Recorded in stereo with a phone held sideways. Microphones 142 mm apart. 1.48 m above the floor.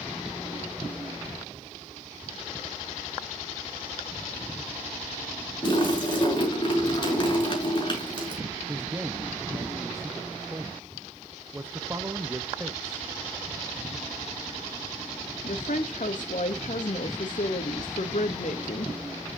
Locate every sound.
5.6 s a splash: 35° left (ahead or behind), 6.5 m
8.7 s a man speaking: 15° right (ahead or behind), 0.6 m
15.4 s a woman speaking: 65° left (ahead or behind), 0.8 m